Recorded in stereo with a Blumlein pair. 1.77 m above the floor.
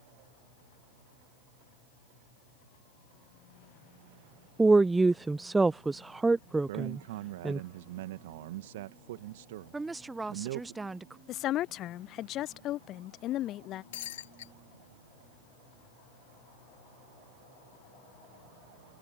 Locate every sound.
4.6 s a woman speaking: 10° right
6.7 s a man speaking: 55° right
9.7 s a woman speaking: 10° right
11.3 s a woman speaking: 35° left
13.9 s breaking glass: 55° left